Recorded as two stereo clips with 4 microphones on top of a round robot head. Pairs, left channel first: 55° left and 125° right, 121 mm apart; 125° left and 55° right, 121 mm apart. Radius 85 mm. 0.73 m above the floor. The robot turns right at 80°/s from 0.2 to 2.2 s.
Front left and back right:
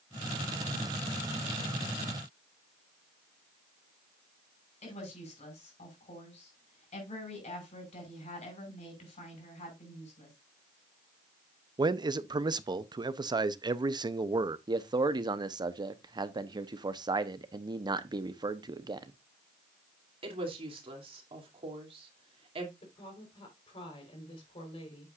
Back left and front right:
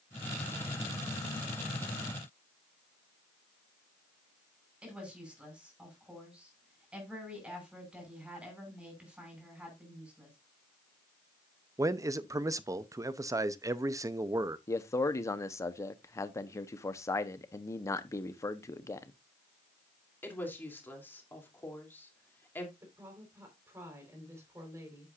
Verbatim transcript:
It was useless, of course. Every effort that he had ever made to find her had been useless. When is it permissible to emphasize every single word? The authorities on this subject have been heretofore cited and need not be referred to again. It was useless, of course. Ev- The proper p- pride in this poor lady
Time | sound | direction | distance
4.8 | a woman speaking | 25° left | 5.5 m
11.8 | a man speaking | 100° right | 0.7 m
14.7 | a man speaking | 175° right | 0.9 m
20.2 | a woman speaking | 165° right | 2.5 m
22.8 | a woman speaking | 10° left | 4 m